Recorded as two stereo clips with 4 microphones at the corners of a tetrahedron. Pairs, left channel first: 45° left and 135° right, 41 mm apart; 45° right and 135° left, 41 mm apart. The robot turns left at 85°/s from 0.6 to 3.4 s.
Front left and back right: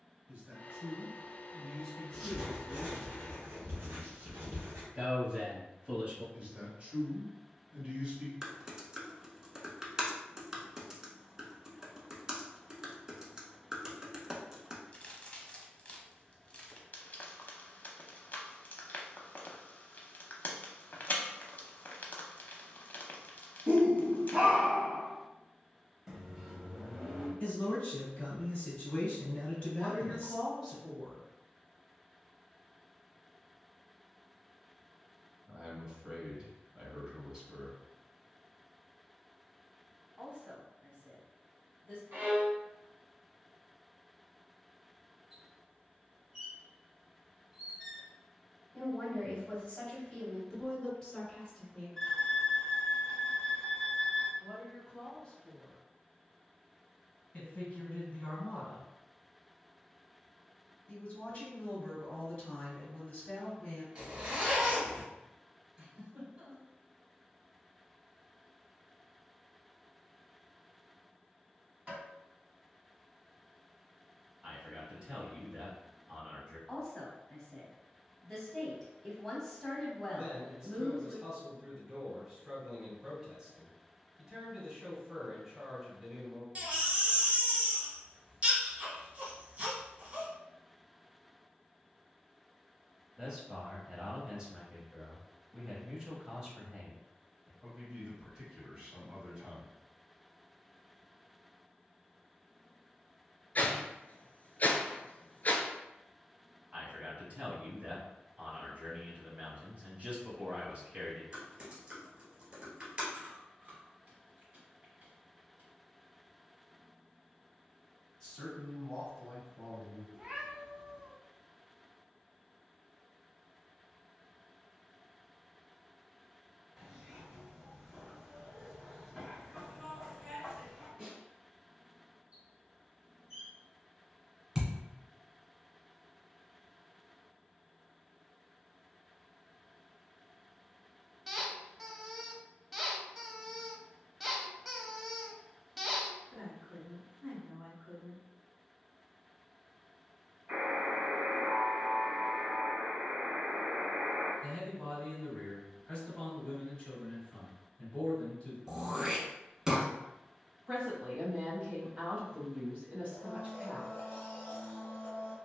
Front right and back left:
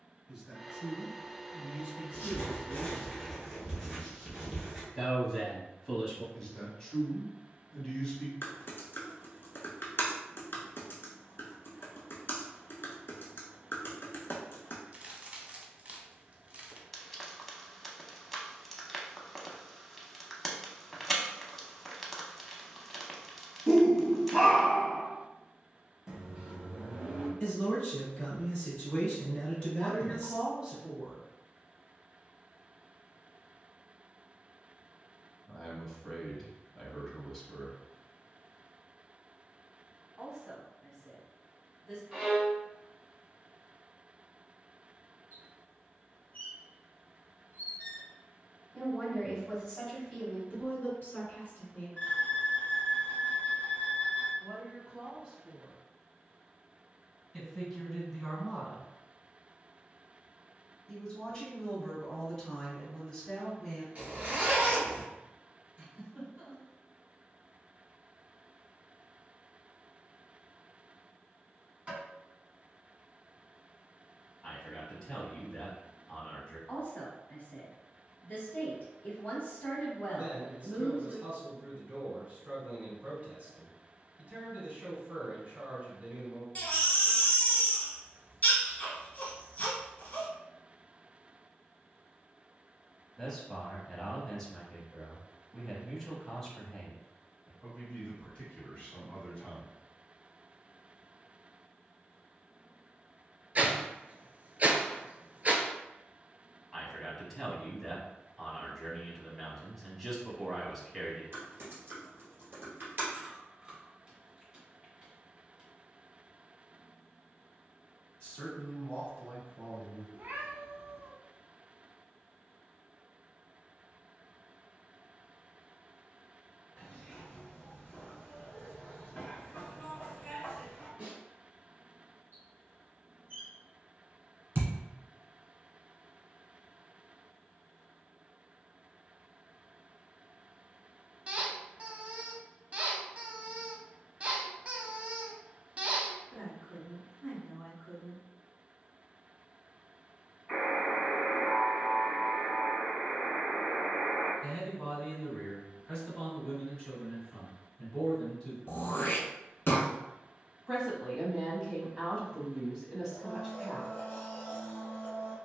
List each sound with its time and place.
0.3 s a man speaking: 140° right, 1.2 m; by 3.1 s 5° left, 1.2 m
2.1 s writing: 35° right, 1.5 m; by 4.8 s 145° right, 1.5 m
5.0 s a man speaking: 155° right, 1.4 m
6.3 s a man speaking: 105° right, 1.1 m
8.4 s typing on a keyboard: 60° right, 0.6 m
14.9 s a crack: 95° left, 0.6 m
16.9 s frying: 40° left, 0.5 m
23.7 s a shout: 140° right, 1.1 m
26.1 s a microwave: 165° left, 0.7 m
27.4 s a man speaking: straight ahead, 1.2 m
29.7 s a woman speaking: 135° left, 1.0 m
35.5 s a man speaking: 120° right, 0.9 m
40.2 s a woman speaking: 160° right, 1.8 m
42.1 s a violin: 150° right, 1.1 m
45.3 s a squeak: 60° right, 0.9 m
48.7 s a woman speaking: 30° left, 1.3 m
50.5 s a woman speaking: 35° right, 1.5 m
52.0 s a violin: 40° right, 1.2 m
54.4 s a woman speaking: 85° left, 0.9 m
57.3 s a man speaking: 35° left, 1.8 m
60.9 s a woman speaking: 20° left, 1.6 m
64.0 s a zipper: 175° left, 1.9 m
65.8 s a giggle: 175° left, 1.4 m
71.9 s tapping: 175° right, 1.9 m
74.4 s a man speaking: 95° right, 1.0 m
76.7 s a woman speaking: 30° right, 1.3 m
80.2 s a man speaking: 160° left, 1.4 m
86.5 s a baby crying: 90° right, 1.0 m
93.2 s a man speaking: 115° right, 0.9 m
97.6 s a man speaking: 75° right, 1.5 m
103.5 s a whoosh: 90° left, 0.5 m
106.7 s a man speaking: 130° right, 1.2 m
111.3 s typing on a keyboard: 165° left, 1.9 m
113.1 s chewing: 160° right, 1.8 m
118.2 s a man speaking: straight ahead, 1.3 m
120.1 s a cat meowing: 160° left, 0.6 m
126.8 s a zipper: 35° right, 1.6 m
131.0 s a snare drum: 165° left, 1.2 m
132.3 s a squeak: 160° left, 1.6 m
134.6 s a thud: 145° left, 1.2 m
141.3 s a squeak: 140° left, 0.5 m
146.3 s a woman speaking: 155° right, 1.9 m
150.5 s a buzzer: 130° right, 1.6 m
154.4 s a man speaking: 5° left, 1.4 m
158.7 s throat clearing: 60° right, 0.7 m
160.7 s a woman speaking: 150° right, 1.2 m
163.1 s a blender: straight ahead, 1.1 m